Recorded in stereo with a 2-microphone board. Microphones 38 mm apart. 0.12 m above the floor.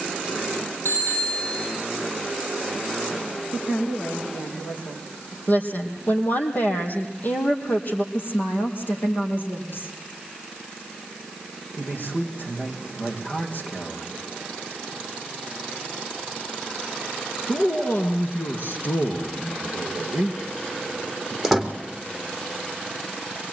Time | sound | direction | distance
0.8 | a bicycle bell | 80° left | 8.5 m
3.5 | a woman speaking | 60° left (ahead or behind) | 8 m
5.5 | a woman speaking | 50° left (ahead or behind) | 4 m
8.1 | a woman speaking | 65° left (ahead or behind) | 6.5 m
11.8 | a man speaking | 60° left (ahead or behind) | 6 m
17.5 | a man speaking | 75° left (ahead or behind) | 5 m
21.4 | a door slam | centre (ahead or behind) | 3.5 m